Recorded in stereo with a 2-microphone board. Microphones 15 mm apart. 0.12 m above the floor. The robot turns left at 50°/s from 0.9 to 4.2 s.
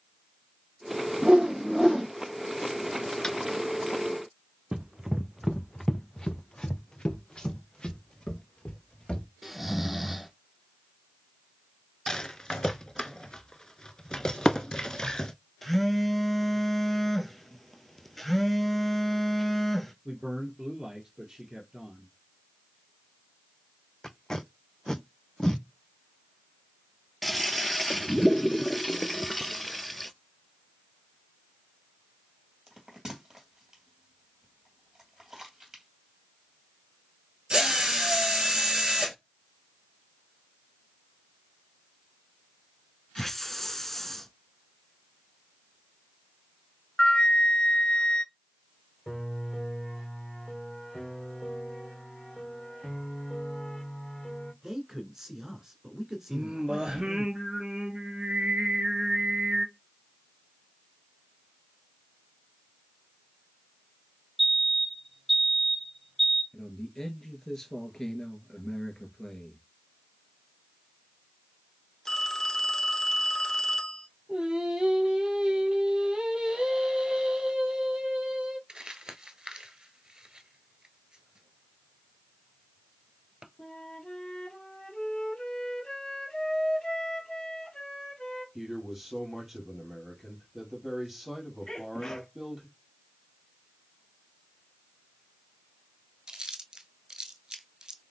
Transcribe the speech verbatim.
We burned blue lights, but she kept on. They couldn't see us, but we could see them. And on the edge of this volcano, America played. Peter was so much of an American that the very sight of a foreigner filled him.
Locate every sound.
1.2 s a whoosh: 135° right, 0.9 m; by 2.1 s straight behind, 0.9 m
3.2 s tapping: 35° left (ahead or behind), 1.9 m; by 3.4 s 30° left (ahead or behind), 1.9 m
4.7 s running footsteps: 45° right (ahead or behind), 0.6 m; by 9.2 s 70° left (ahead or behind), 2 m
9.4 s snoring: 10° right (ahead or behind), 0.8 m
12.1 s a rattle: 40° left (ahead or behind), 0.6 m
15.6 s a phone buzzing: 10° left (ahead or behind), 1.0 m
20.1 s a man speaking: 35° right (ahead or behind), 1.8 m
24.0 s tape being pulled: 30° left (ahead or behind), 1.2 m
27.2 s a toilet flushing: centre (ahead or behind), 0.6 m
32.7 s a bell: 30° right (ahead or behind), 2.5 m
37.5 s a drill: 50° right (ahead or behind), 1.9 m
43.1 s a hiss: 15° left (ahead or behind), 0.5 m
47.0 s a flute: 60° left (ahead or behind), 0.7 m
49.1 s a piano: 20° left (ahead or behind), 1.9 m
54.6 s a man speaking: 25° right (ahead or behind), 1.4 m
56.3 s singing: 55° right (ahead or behind), 1.3 m
64.4 s a fire alarm: 5° left (ahead or behind), 3 m
66.5 s a man speaking: 30° left (ahead or behind), 1.8 m
72.0 s a phone ringing: 30° left (ahead or behind), 0.9 m
74.3 s singing: 70° right (ahead or behind), 1.5 m
78.7 s crumpling: 50° right (ahead or behind), 1.0 m
83.6 s a flute: 45° left (ahead or behind), 2.5 m
88.5 s a man speaking: 10° right (ahead or behind), 3 m
91.7 s a sneeze: 35° left (ahead or behind), 1.9 m
96.3 s chewing: 50° right (ahead or behind), 0.7 m